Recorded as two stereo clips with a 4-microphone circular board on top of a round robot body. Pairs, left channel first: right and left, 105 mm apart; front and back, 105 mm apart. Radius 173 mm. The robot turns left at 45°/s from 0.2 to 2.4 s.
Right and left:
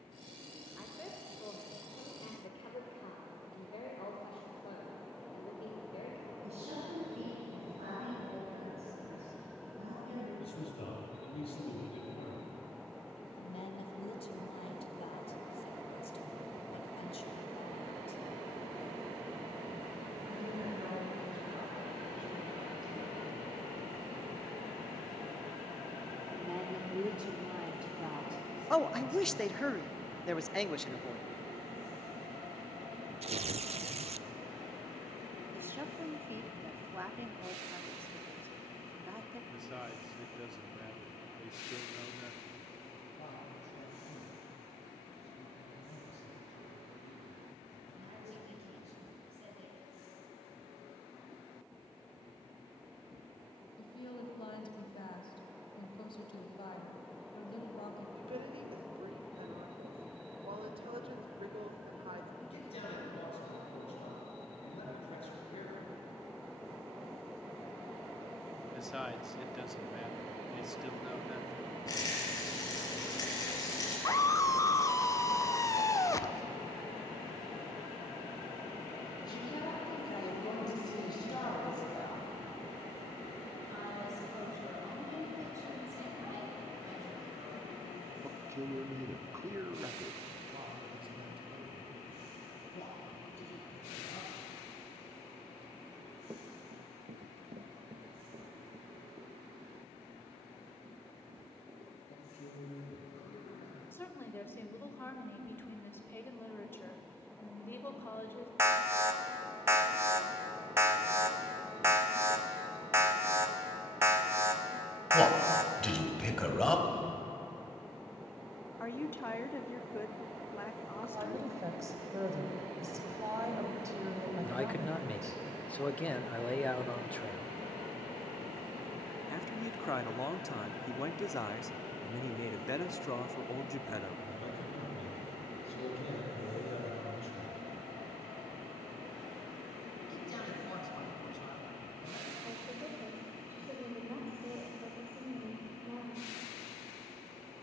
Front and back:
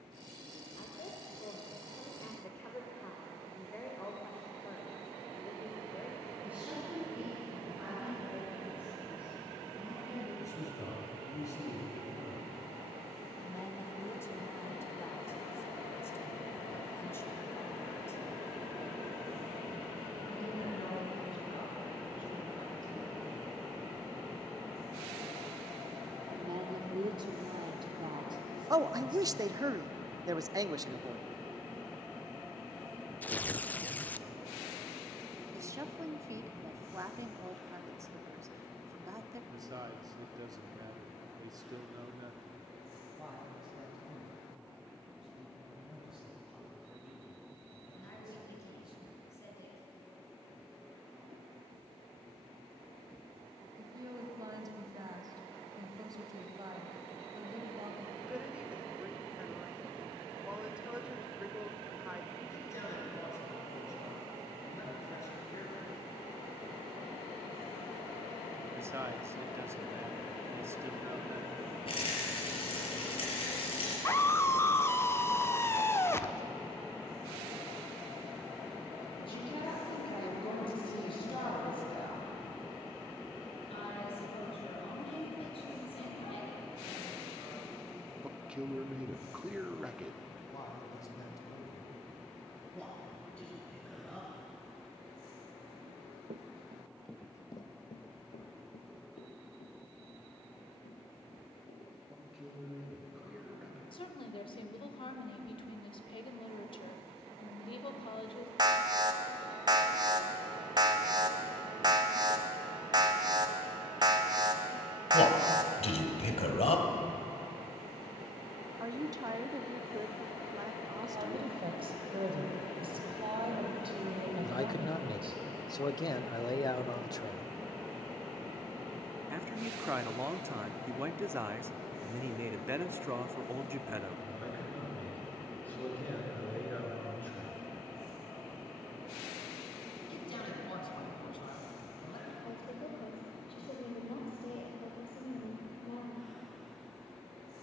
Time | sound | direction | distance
0.8 | a woman speaking | 5° left | 2.5 m
6.4 | a woman speaking | 105° left | 6.5 m
10.4 | a man speaking | 60° right | 8 m
13.3 | a woman speaking | 65° right | 3 m
20.3 | a woman speaking | 40° left | 8.5 m
26.3 | a woman speaking | 165° left | 1.6 m
28.7 | a man speaking | 170° right | 0.9 m
33.2 | tearing paper | 75° left | 0.5 m
35.5 | a woman speaking | 145° left | 1.3 m
39.5 | a man speaking | 170° left | 1.1 m
43.2 | a man speaking | 95° right | 3 m
47.9 | a woman speaking | 65° left | 6.5 m
53.8 | a woman speaking | 130° right | 3.5 m
58.2 | a woman speaking | 100° left | 2 m
62.5 | a man speaking | 60° right | 7 m
68.7 | a man speaking | 170° left | 1.3 m
71.9 | a rattle | 35° right | 6 m
74.0 | a scream | 50° right | 1.5 m
79.2 | a woman speaking | 35° right | 8 m
83.7 | a woman speaking | 30° left | 8 m
88.2 | a man speaking | 110° left | 1.3 m
90.5 | a man speaking | 55° left | 4 m
92.7 | a man speaking | 85° right | 8.5 m
95.9 | running footsteps | 170° left | 1.7 m
102.1 | a man speaking | 95° right | 8 m
103.9 | a woman speaking | 20° right | 2.5 m
108.6 | an alarm | 150° left | 2 m
115.1 | a man speaking | 5° right | 3 m
118.8 | a woman speaking | 150° right | 1.1 m
121.0 | a woman speaking | 150° left | 3 m
124.4 | a man speaking | 20° right | 1.2 m
129.3 | a man speaking | 125° right | 1.0 m
134.2 | a man speaking | 75° right | 5.5 m
140.1 | a man speaking | 40° right | 4.5 m
142.4 | a woman speaking | 20° left | 2.5 m